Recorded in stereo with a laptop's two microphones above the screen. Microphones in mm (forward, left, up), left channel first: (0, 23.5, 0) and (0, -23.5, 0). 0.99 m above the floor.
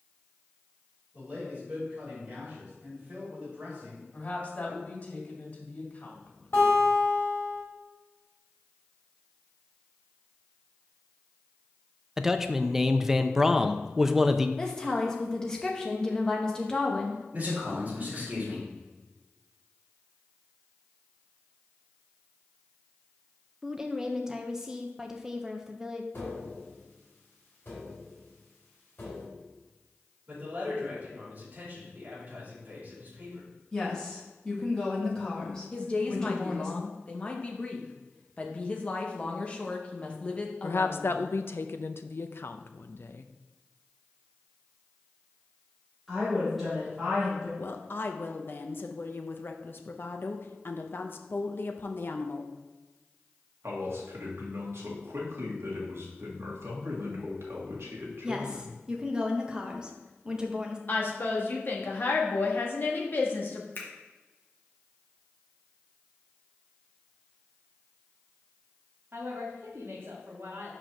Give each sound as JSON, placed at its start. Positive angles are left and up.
{"t": 1.1, "sound": "a man speaking", "side_deg": -20, "distance_m": 3.0}
{"t": 4.1, "sound": "a woman speaking", "side_deg": 40, "distance_m": 2.5}
{"t": 6.5, "sound": "a guitar", "side_deg": 55, "distance_m": 3.0}
{"t": 12.2, "sound": "a man speaking", "side_deg": -10, "distance_m": 0.6}
{"t": 14.6, "sound": "a woman speaking", "side_deg": 15, "distance_m": 0.9}
{"t": 17.3, "sound": "a man speaking", "side_deg": -35, "distance_m": 3.0}
{"t": 23.6, "sound": "a woman speaking", "side_deg": -10, "distance_m": 0.6}
{"t": 26.1, "sound": "tapping", "side_deg": 50, "distance_m": 2.5}
{"t": 30.3, "sound": "a man speaking", "side_deg": -35, "distance_m": 3.0}
{"t": 33.7, "sound": "a woman speaking", "side_deg": 20, "distance_m": 1.4}
{"t": 35.7, "sound": "a woman speaking", "side_deg": 25, "distance_m": 0.9}
{"t": 40.6, "sound": "a woman speaking", "side_deg": 55, "distance_m": 0.5}
{"t": 46.1, "sound": "a woman speaking", "side_deg": 0, "distance_m": 2.0}
{"t": 47.6, "sound": "a woman speaking", "side_deg": 50, "distance_m": 0.7}
{"t": 53.6, "sound": "a man speaking", "side_deg": -70, "distance_m": 2.0}
{"t": 58.2, "sound": "a woman speaking", "side_deg": -15, "distance_m": 0.9}
{"t": 60.9, "sound": "a woman speaking", "side_deg": 50, "distance_m": 1.2}
{"t": 63.8, "sound": "a finger snap", "side_deg": 50, "distance_m": 1.3}
{"t": 69.1, "sound": "a woman speaking", "side_deg": -60, "distance_m": 2.0}